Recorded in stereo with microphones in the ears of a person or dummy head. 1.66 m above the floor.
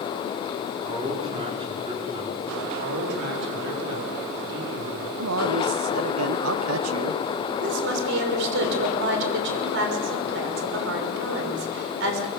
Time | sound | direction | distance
0.8 | a man speaking | 25° right (ahead or behind) | 5 m
2.8 | a man speaking | 70° right (ahead or behind) | 5 m
5.2 | a man speaking | 85° right | 1.2 m
7.6 | a woman speaking | 70° right (ahead or behind) | 5.5 m